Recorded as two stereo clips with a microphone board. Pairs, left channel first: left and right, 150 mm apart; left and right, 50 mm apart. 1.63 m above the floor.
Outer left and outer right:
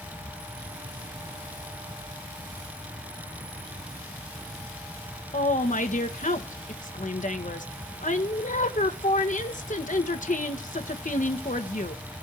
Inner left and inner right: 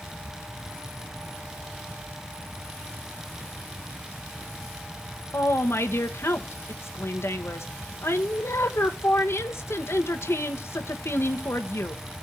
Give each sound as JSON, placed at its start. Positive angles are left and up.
{"t": 5.3, "sound": "a woman speaking", "side_deg": 60, "distance_m": 1.3}